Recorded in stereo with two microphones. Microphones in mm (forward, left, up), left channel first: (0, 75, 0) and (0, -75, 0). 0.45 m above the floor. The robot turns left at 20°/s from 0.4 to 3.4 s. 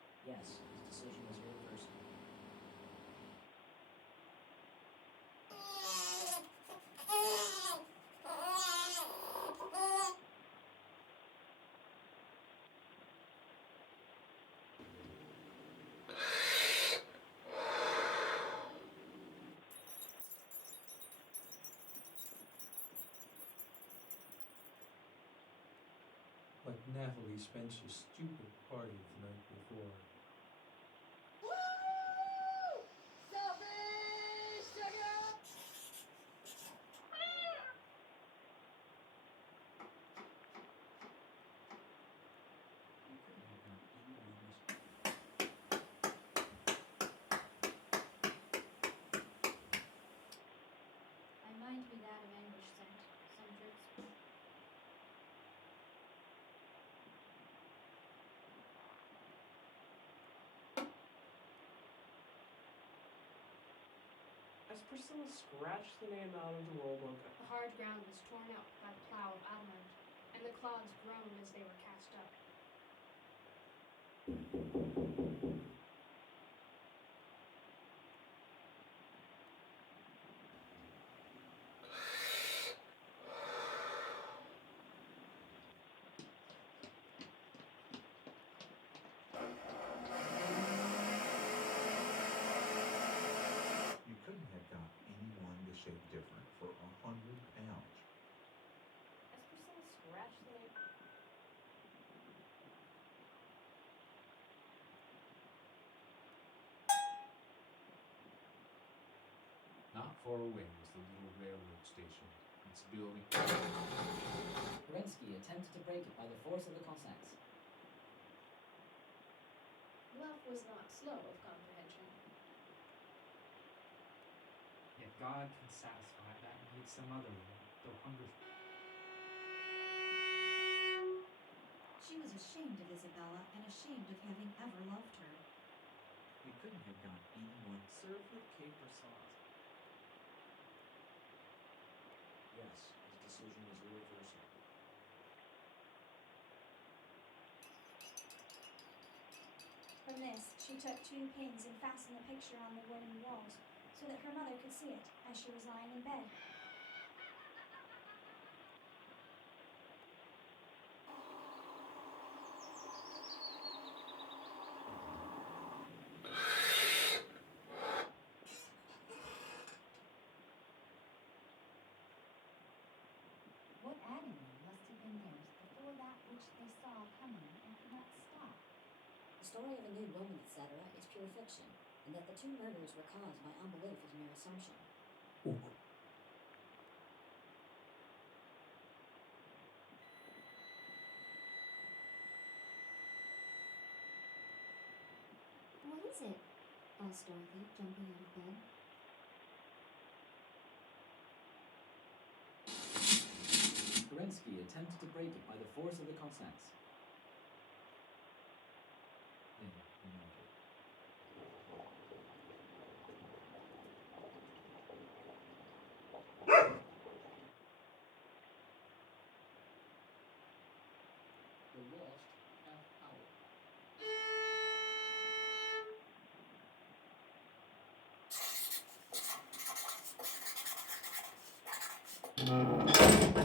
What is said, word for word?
Yes, his decision is irreversible. But Natalie spends a stupid party the night before. Woo! Selfish sugar! I might be that of English scent. Some drips. As Priscilla scratched the name out of the rollbook, the hard ground was torn up by the plow of Almond, and the clods groaned as they were cast up. Shape different for a hundred pounds. As Priscilla scratched the name. Not far away was the little railroad station. Its building. Kerensky attempted to break it by the force of the Cossacks. Bluff was not slow of comprehension. Yet God can satisfy that need some other way, though hungry. She was ashamed of Isabella and ashamed of having ever loved her. We couldn't have got anyone served with caper sauce. Yes, his decision is irreversible. From this, she took two pins and fastened the picture on the wooden walls, so that her mother could see it as she was lying in bed. What agony must have been theirs before that which they saw coming and could not stop? The story of a nude woman, et cetera is pure fiction, and that the two murders were caused by unbelief is mere assumption. Ooh. What is it? asked Dorothy, jumping out of bed. Kerensky attempted to break it by the force of the Cossacks. Yeah, you know it. The lost half hour.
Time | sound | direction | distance
0.2 | a man speaking | 120° right | 1.3 m
5.5 | a baby crying | 15° left (ahead or behind) | 0.9 m
9.1 | a squeak | 30° left (ahead or behind) | 0.7 m
14.8 | breathing | 5° right (ahead or behind) | 0.5 m
19.7 | keys jangling | 15° left (ahead or behind) | 0.7 m
26.6 | a man speaking | 15° left (ahead or behind) | 1.0 m
31.4 | a shout | 35° left (ahead or behind) | 1.2 m
35.4 | writing | 45° left (ahead or behind) | 2.5 m
37.1 | a cat meowing | 45° left (ahead or behind) | 0.8 m
39.8 | chopping | 25° left (ahead or behind) | 1.7 m
43.1 | a man speaking | 60° left (ahead or behind) | 2.5 m
44.7 | a clap | 25° right (ahead or behind) | 0.9 m
51.4 | a woman speaking | 15° right (ahead or behind) | 1.2 m
54.0 | a snare drum | 50° left (ahead or behind) | 1.4 m
60.8 | tapping | 45° left (ahead or behind) | 1.1 m
64.7 | a woman speaking | centre (ahead or behind) | 1.2 m
67.4 | a woman speaking | 60° left (ahead or behind) | 2.5 m
74.3 | knocking | 10° left (ahead or behind) | 0.8 m
80.5 | breathing | 20° right (ahead or behind) | 0.9 m
86.2 | running footsteps | 60° left (ahead or behind) | 1.1 m
89.3 | a blender | 65° left (ahead or behind) | 0.7 m
94.0 | a man speaking | 20° left (ahead or behind) | 1.7 m
99.3 | a woman speaking | 10° left (ahead or behind) | 1.7 m
100.8 | a piano | 45° left (ahead or behind) | 0.8 m
106.9 | a bell | 15° left (ahead or behind) | 0.8 m
109.9 | a man speaking | 5° right (ahead or behind) | 1.6 m
113.3 | a drill | 45° left (ahead or behind) | 1.6 m
114.9 | a man speaking | 65° left (ahead or behind) | 2 m
120.1 | a woman speaking | 20° right (ahead or behind) | 1.1 m
125.0 | a man speaking | 60° left (ahead or behind) | 2.5 m
128.4 | a violin | 55° left (ahead or behind) | 1.9 m
132.0 | a woman speaking | centre (ahead or behind) | 2 m
136.4 | a man speaking | 5° left (ahead or behind) | 0.8 m
137.9 | a woman speaking | 10° right (ahead or behind) | 0.9 m
142.5 | a man speaking | 20° right (ahead or behind) | 1.2 m
147.6 | cutlery clinking | 25° left (ahead or behind) | 0.8 m
150.1 | a woman speaking | 60° left (ahead or behind) | 1.9 m
156.2 | laughter | 30° left (ahead or behind) | 1.9 m
161.1 | a bird | 40° right (ahead or behind) | 0.7 m
164.9 | breathing | 10° left (ahead or behind) | 1.0 m
168.1 | a squeak | 50° left (ahead or behind) | 0.9 m
173.8 | a woman speaking | 50° left (ahead or behind) | 2.5 m
179.4 | a woman speaking | 35° right (ahead or behind) | 0.9 m
185.4 | breathing | 45° left (ahead or behind) | 1.1 m
190.0 | a flute | 35° right (ahead or behind) | 0.6 m
195.8 | a woman speaking | 15° right (ahead or behind) | 0.8 m
202.7 | a bird | 35° right (ahead or behind) | 0.6 m
204.1 | a man speaking | 20° left (ahead or behind) | 0.9 m
209.6 | a man speaking | 45° left (ahead or behind) | 1.9 m
211.2 | boiling | 65° left (ahead or behind) | 2 m
216.5 | a dog barking | 80° left | 0.9 m
221.7 | a man speaking | 30° right (ahead or behind) | 1.4 m
224.0 | a violin | 25° left (ahead or behind) | 1.7 m
228.3 | writing | 20° right (ahead or behind) | 1.0 m
232.4 | a door slam | 30° right (ahead or behind) | 0.8 m